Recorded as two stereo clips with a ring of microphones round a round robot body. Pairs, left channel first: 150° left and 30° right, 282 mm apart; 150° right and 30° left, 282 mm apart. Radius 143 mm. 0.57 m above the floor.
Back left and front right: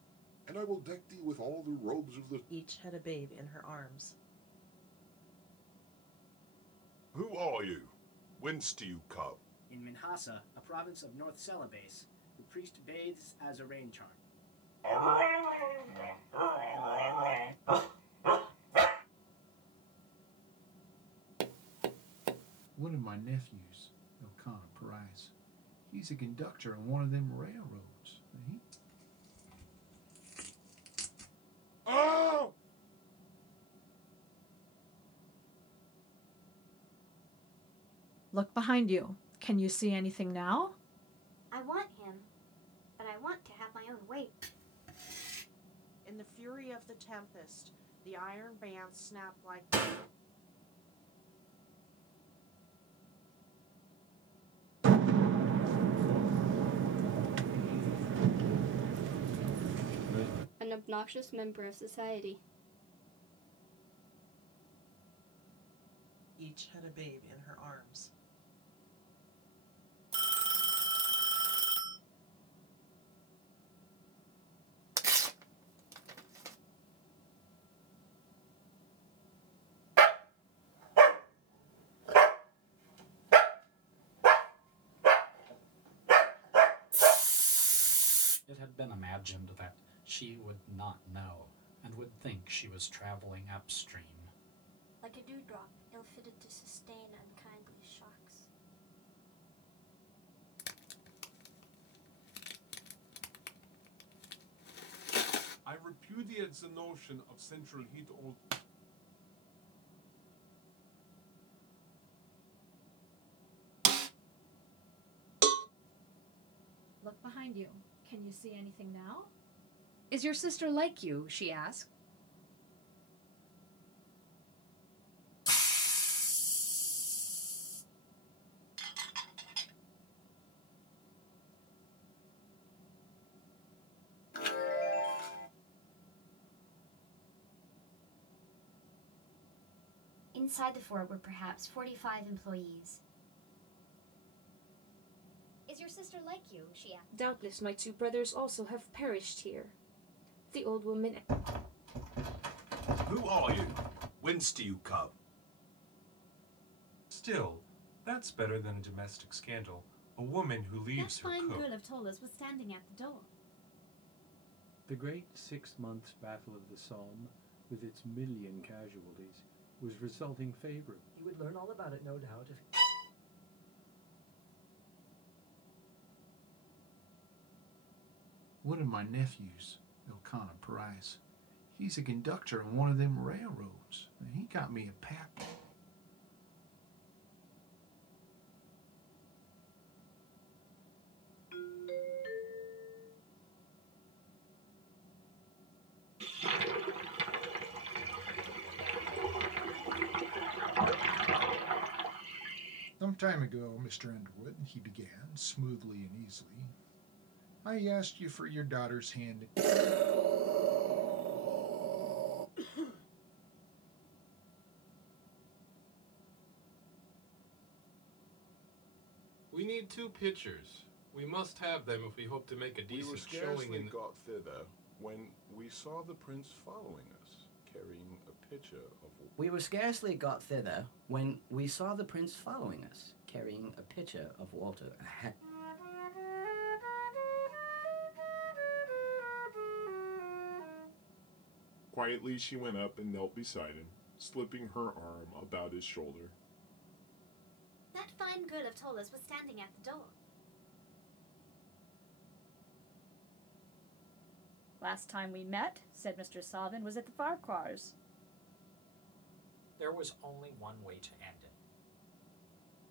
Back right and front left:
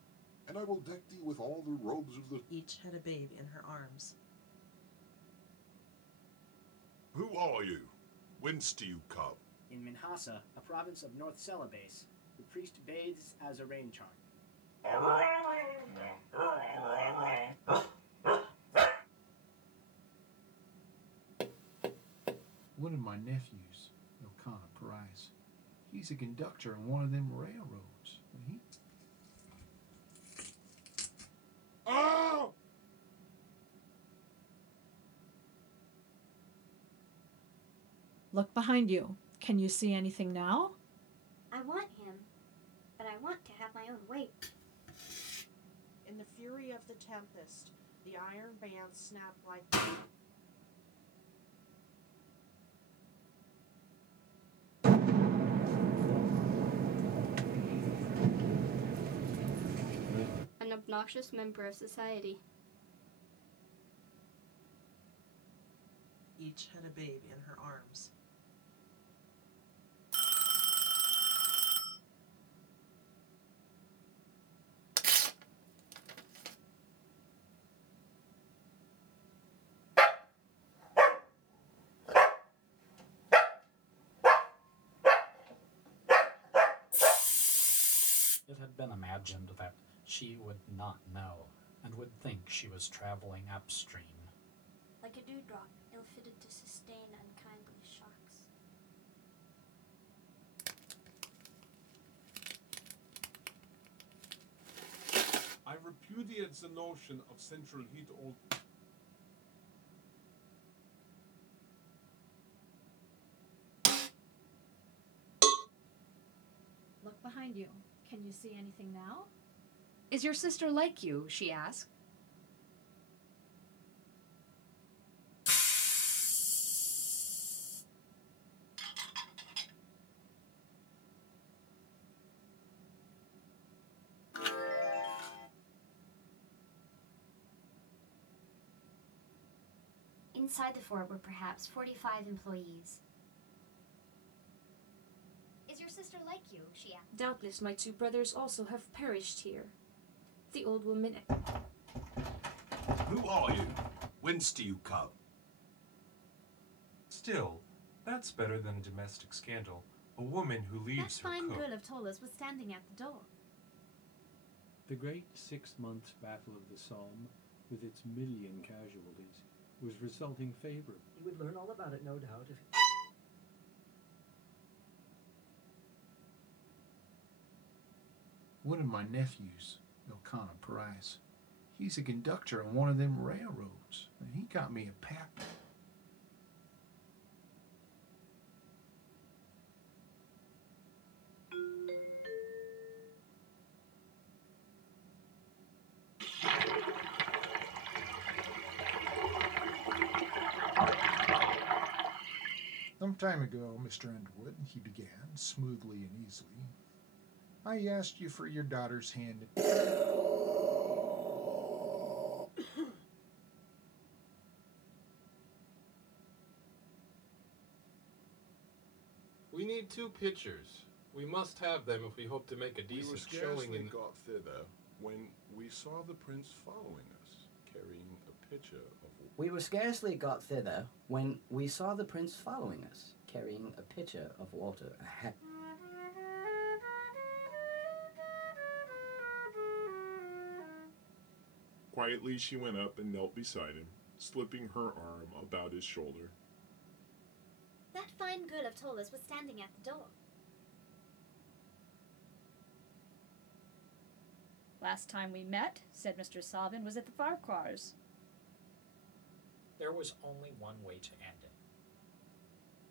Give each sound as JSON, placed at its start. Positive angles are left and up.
{"t": 0.5, "sound": "a man speaking", "azimuth_deg": -80, "distance_m": 1.3}
{"t": 2.5, "sound": "a woman speaking", "azimuth_deg": -125, "distance_m": 0.9}
{"t": 7.1, "sound": "a man speaking", "azimuth_deg": 55, "distance_m": 0.9}
{"t": 9.7, "sound": "a man speaking", "azimuth_deg": 170, "distance_m": 1.1}
{"t": 14.8, "sound": "a dog barking", "azimuth_deg": -40, "distance_m": 1.7}
{"t": 21.4, "sound": "tapping", "azimuth_deg": -55, "distance_m": 0.6}
{"t": 22.8, "sound": "a man speaking", "azimuth_deg": -15, "distance_m": 1.4}
{"t": 28.7, "sound": "tearing paper", "azimuth_deg": -120, "distance_m": 1.4}
{"t": 31.9, "sound": "a scream", "azimuth_deg": 0, "distance_m": 1.6}
{"t": 38.3, "sound": "a woman speaking", "azimuth_deg": 65, "distance_m": 0.6}
{"t": 41.5, "sound": "a woman speaking", "azimuth_deg": -30, "distance_m": 2.0}
{"t": 44.4, "sound": "writing", "azimuth_deg": -110, "distance_m": 1.4}
{"t": 46.0, "sound": "a woman speaking", "azimuth_deg": -125, "distance_m": 0.9}
{"t": 49.7, "sound": "a door slam", "azimuth_deg": -110, "distance_m": 1.2}
{"t": 54.8, "sound": "a door slam", "azimuth_deg": -10, "distance_m": 0.5}
{"t": 60.6, "sound": "a woman speaking", "azimuth_deg": 30, "distance_m": 1.1}
{"t": 66.4, "sound": "a woman speaking", "azimuth_deg": -5, "distance_m": 1.7}
{"t": 70.1, "sound": "a phone ringing", "azimuth_deg": 35, "distance_m": 0.9}
{"t": 75.0, "sound": "tearing paper", "azimuth_deg": 40, "distance_m": 0.7}
{"t": 80.0, "sound": "a dog barking", "azimuth_deg": -60, "distance_m": 1.0}
{"t": 86.9, "sound": "a hiss", "azimuth_deg": -100, "distance_m": 0.9}
{"t": 88.5, "sound": "a man speaking", "azimuth_deg": -75, "distance_m": 1.7}
{"t": 95.0, "sound": "a woman speaking", "azimuth_deg": -45, "distance_m": 2.0}
{"t": 100.6, "sound": "a crack", "azimuth_deg": 95, "distance_m": 0.5}
{"t": 105.7, "sound": "a man speaking", "azimuth_deg": -35, "distance_m": 1.2}
{"t": 108.5, "sound": "a pop", "azimuth_deg": -10, "distance_m": 0.7}
{"t": 113.8, "sound": "a snare drum", "azimuth_deg": -20, "distance_m": 1.0}
{"t": 115.4, "sound": "a cowbell", "azimuth_deg": 20, "distance_m": 0.8}
{"t": 117.0, "sound": "a woman speaking", "azimuth_deg": -25, "distance_m": 1.1}
{"t": 120.1, "sound": "a woman speaking", "azimuth_deg": 10, "distance_m": 1.0}
{"t": 125.5, "sound": "a hiss", "azimuth_deg": -140, "distance_m": 0.9}
{"t": 128.8, "sound": "dishes clattering", "azimuth_deg": -15, "distance_m": 1.6}
{"t": 134.3, "sound": "a chime", "azimuth_deg": -165, "distance_m": 1.0}
{"t": 140.3, "sound": "a woman speaking", "azimuth_deg": 0, "distance_m": 1.6}
{"t": 145.7, "sound": "a woman speaking", "azimuth_deg": -100, "distance_m": 1.6}
{"t": 147.1, "sound": "a woman speaking", "azimuth_deg": 20, "distance_m": 1.4}
{"t": 151.3, "sound": "a rattle", "azimuth_deg": -50, "distance_m": 1.9}
{"t": 153.1, "sound": "a man speaking", "azimuth_deg": 5, "distance_m": 1.7}
{"t": 157.1, "sound": "a man speaking", "azimuth_deg": -50, "distance_m": 1.9}
{"t": 161.0, "sound": "a woman speaking", "azimuth_deg": 115, "distance_m": 0.9}
{"t": 164.9, "sound": "a man speaking", "azimuth_deg": -100, "distance_m": 0.7}
{"t": 171.2, "sound": "a man speaking", "azimuth_deg": -30, "distance_m": 2.0}
{"t": 172.7, "sound": "a violin", "azimuth_deg": 25, "distance_m": 1.5}
{"t": 178.6, "sound": "a man speaking", "azimuth_deg": -15, "distance_m": 1.2}
{"t": 185.4, "sound": "a pop", "azimuth_deg": -35, "distance_m": 2.0}
{"t": 191.5, "sound": "a doorbell", "azimuth_deg": 115, "distance_m": 1.4}
{"t": 196.2, "sound": "a toilet flushing", "azimuth_deg": 40, "distance_m": 0.9}
{"t": 203.0, "sound": "a man speaking", "azimuth_deg": -45, "distance_m": 1.1}
{"t": 209.6, "sound": "an explosion", "azimuth_deg": -45, "distance_m": 0.6}
{"t": 212.6, "sound": "a cough", "azimuth_deg": -170, "distance_m": 1.1}
{"t": 219.5, "sound": "a man speaking", "azimuth_deg": -45, "distance_m": 1.8}
{"t": 222.9, "sound": "a man speaking", "azimuth_deg": 55, "distance_m": 1.0}
{"t": 229.4, "sound": "a man speaking", "azimuth_deg": -45, "distance_m": 1.1}
{"t": 235.4, "sound": "a flute", "azimuth_deg": -15, "distance_m": 0.5}
{"t": 241.9, "sound": "a man speaking", "azimuth_deg": 85, "distance_m": 0.8}
{"t": 247.9, "sound": "a woman speaking", "azimuth_deg": -35, "distance_m": 1.9}
{"t": 254.8, "sound": "a woman speaking", "azimuth_deg": 45, "distance_m": 0.6}
{"t": 259.8, "sound": "a man speaking", "azimuth_deg": -30, "distance_m": 1.8}